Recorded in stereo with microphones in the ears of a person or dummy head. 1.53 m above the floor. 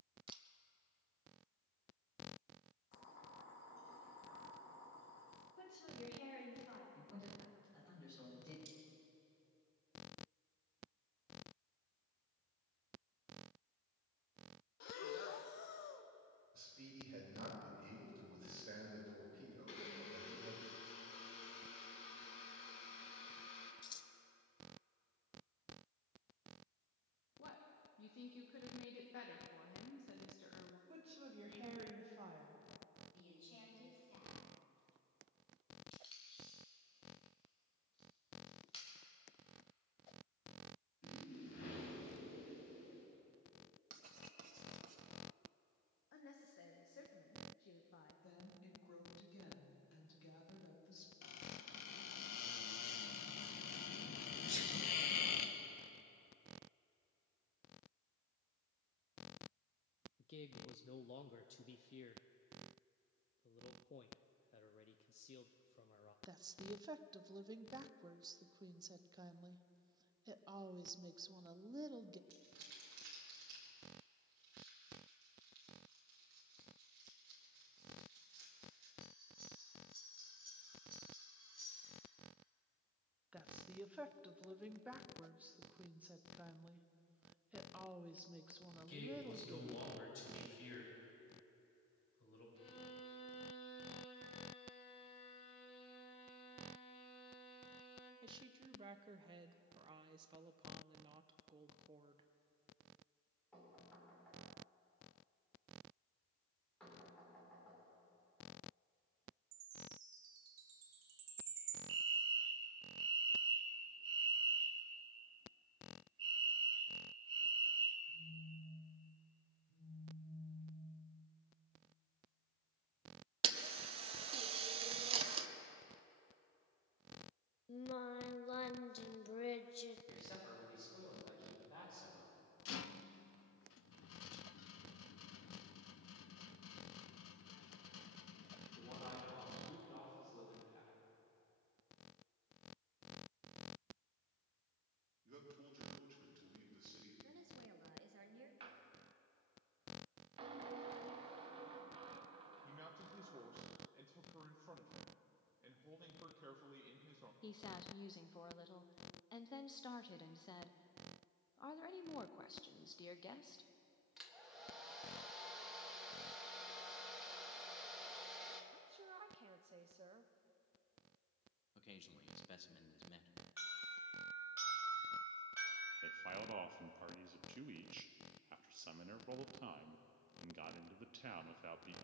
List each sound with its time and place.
0.3 s a camera shutter: 30° right (ahead or behind), 1.0 m
2.9 s boiling: 55° left (ahead or behind), 4 m
5.6 s a woman speaking: 80° left, 4.5 m
6.9 s a man speaking: 20° left (ahead or behind), 6 m
8.7 s cutlery clinking: 75° right (ahead or behind), 3 m
14.8 s breathing: 60° left (ahead or behind), 0.7 m
16.5 s a man speaking: 50° right (ahead or behind), 3.5 m
19.7 s a blender: 40° left (ahead or behind), 3 m
23.8 s scissors: 25° left (ahead or behind), 0.8 m
27.4 s a woman speaking: 80° left, 1.3 m
30.9 s a woman speaking: 30° right (ahead or behind), 1.9 m
33.1 s a woman speaking: 45° left (ahead or behind), 4.5 m
35.9 s tape being pulled: 30° left (ahead or behind), 1.6 m
41.0 s a whoosh: 55° left (ahead or behind), 5 m
43.9 s writing: 45° right (ahead or behind), 1.4 m
46.1 s a woman speaking: 65° left (ahead or behind), 1.1 m
48.2 s a woman speaking: 80° left, 3 m
51.2 s a squeak: 60° left (ahead or behind), 0.9 m
54.5 s a sneeze: 45° left (ahead or behind), 1.3 m
60.2 s a man speaking: 40° left (ahead or behind), 0.5 m
66.2 s a woman speaking: 25° right (ahead or behind), 0.6 m
72.3 s crumpling: 75° right (ahead or behind), 2.5 m
79.0 s cutlery clinking: 30° left (ahead or behind), 5 m
83.3 s a woman speaking: 5° right (ahead or behind), 0.6 m
88.8 s a man speaking: 85° left, 5.5 m
92.5 s a violin: 30° left (ahead or behind), 2.5 m
98.2 s a woman speaking: 30° right (ahead or behind), 0.6 m
103.5 s knocking: 5° left (ahead or behind), 4 m
109.5 s a chime: 75° right (ahead or behind), 2.0 m
111.9 s a fire alarm: 25° right (ahead or behind), 0.6 m
118.1 s a phone buzzing: 80° left, 5 m
123.4 s a camera shutter: 35° right (ahead or behind), 0.9 m
127.7 s singing: 35° left (ahead or behind), 0.6 m
130.1 s a man speaking: 30° left (ahead or behind), 6 m
132.7 s a rattle: 70° left (ahead or behind), 0.5 m
138.8 s a man speaking: 35° left (ahead or behind), 3.5 m
145.2 s a man speaking: 50° right (ahead or behind), 3 m
147.2 s a woman speaking: 80° right, 1.3 m
148.6 s a squeak: 30° right (ahead or behind), 0.8 m
152.6 s a man speaking: 15° right (ahead or behind), 1.0 m
157.4 s a woman speaking: 25° left (ahead or behind), 0.7 m
164.2 s a hair dryer: 5° right (ahead or behind), 1.3 m
168.7 s a woman speaking: 30° right (ahead or behind), 0.6 m
171.8 s a man speaking: 35° left (ahead or behind), 0.9 m
173.6 s an alarm: 15° right (ahead or behind), 5 m
176.0 s a man speaking: 45° right (ahead or behind), 0.7 m